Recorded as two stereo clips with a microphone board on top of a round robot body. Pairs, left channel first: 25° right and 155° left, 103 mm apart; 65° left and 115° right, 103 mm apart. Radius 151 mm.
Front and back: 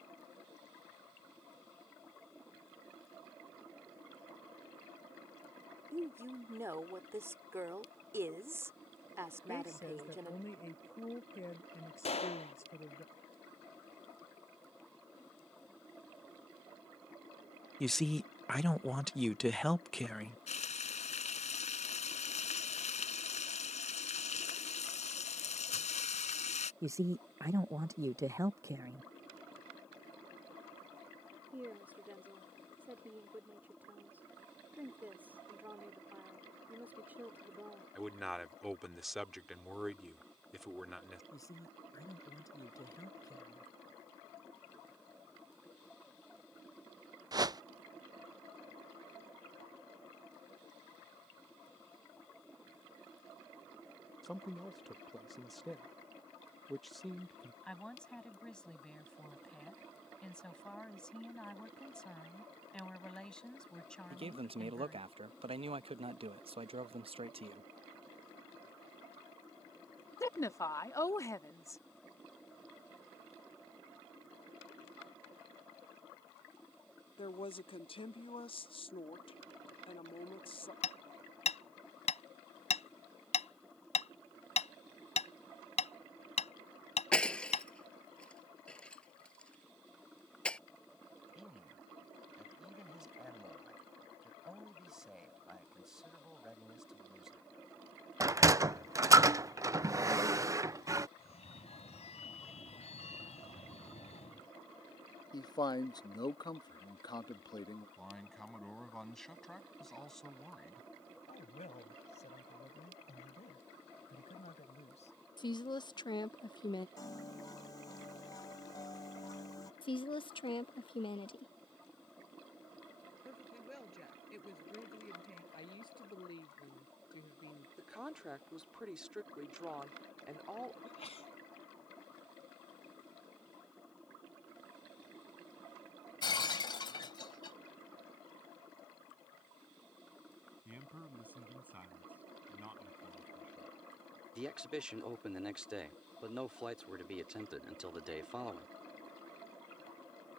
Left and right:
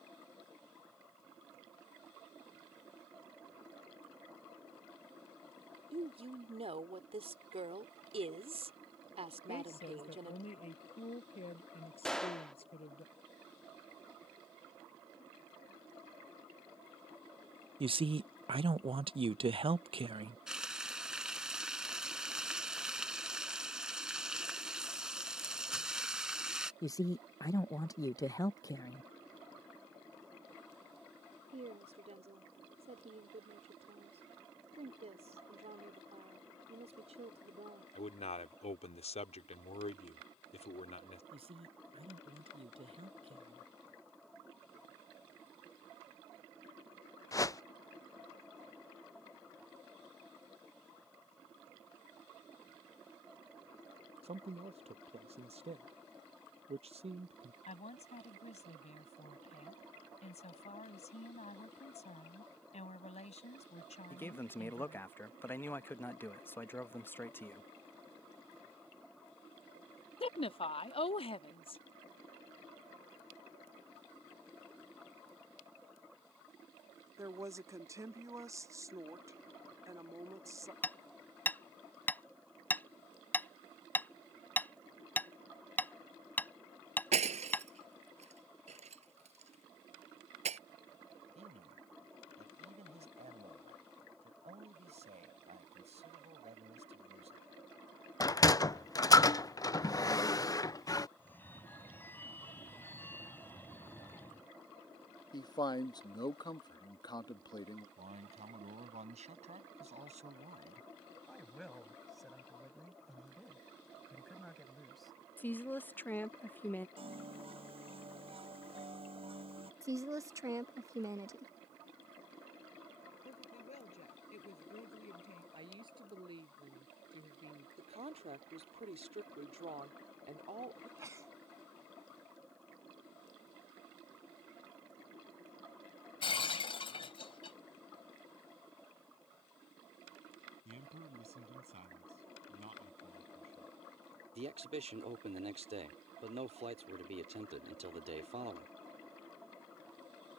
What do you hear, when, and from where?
5.9 s a woman speaking: 135° right
9.5 s a woman speaking: 45° left
12.1 s a gunshot: 15° right
17.8 s a man speaking: 110° right
20.5 s frying: 30° right
26.8 s a man speaking: 110° left
31.5 s a woman speaking: 130° right
38.0 s a man speaking: 70° left
41.3 s a man speaking: 80° right
47.3 s a whoosh: 115° left
54.2 s a man speaking: 110° right
57.6 s a woman speaking: 60° left
64.1 s a man speaking: 135° left
70.2 s a woman speaking: 40° left
77.2 s a woman speaking: 50° right
80.8 s hammering: 5° right
87.1 s breaking glass: 105° right
91.3 s a man speaking: 120° right
98.2 s a sliding door: 110° left
101.2 s a phone ringing: 5° right
105.3 s a man speaking: 25° left
108.0 s a man speaking: 110° right
111.3 s a man speaking: 20° right
115.4 s a woman speaking: straight ahead
117.0 s a piano: 80° right
119.8 s a woman speaking: 55° right
123.2 s a woman speaking: 65° left
125.5 s a woman speaking: 70° right
127.8 s a woman speaking: 120° right
130.8 s a sneeze: 50° right
136.2 s breaking glass: 30° left
140.7 s a man speaking: 130° right
144.3 s a man speaking: 120° right